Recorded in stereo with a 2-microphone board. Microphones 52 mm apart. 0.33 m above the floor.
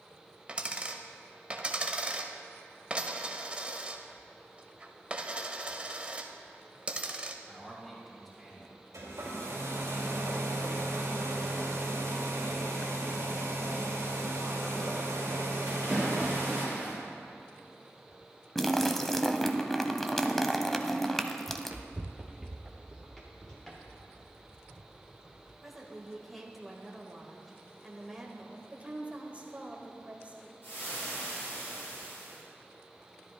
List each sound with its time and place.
0.5 s a dropped coin: 20° right (ahead or behind), 0.6 m
7.5 s a man speaking: 5° left (ahead or behind), 2 m
8.9 s a hair dryer: 85° right, 2.5 m
15.7 s a splash: 55° left (ahead or behind), 4 m
18.6 s a splash: 5° left (ahead or behind), 0.5 m
21.5 s running footsteps: 55° right (ahead or behind), 0.7 m; by 25.4 s 15° left (ahead or behind), 4.5 m
25.6 s a woman speaking: centre (ahead or behind), 1.2 m
28.7 s a woman speaking: 25° right (ahead or behind), 1.2 m
30.6 s frying: 55° left (ahead or behind), 4 m